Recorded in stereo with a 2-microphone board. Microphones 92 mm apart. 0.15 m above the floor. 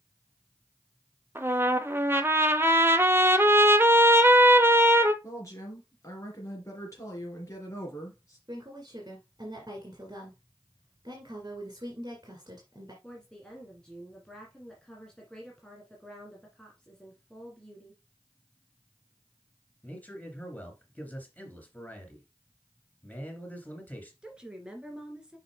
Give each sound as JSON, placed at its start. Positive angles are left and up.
{"t": 1.4, "sound": "a trumpet", "side_deg": -25, "distance_m": 0.6}
{"t": 5.2, "sound": "a woman speaking", "side_deg": 30, "distance_m": 3.0}
{"t": 8.5, "sound": "a woman speaking", "side_deg": -45, "distance_m": 1.9}
{"t": 13.0, "sound": "a woman speaking", "side_deg": 10, "distance_m": 1.7}
{"t": 19.8, "sound": "a man speaking", "side_deg": 15, "distance_m": 2.0}
{"t": 24.2, "sound": "a woman speaking", "side_deg": -10, "distance_m": 2.0}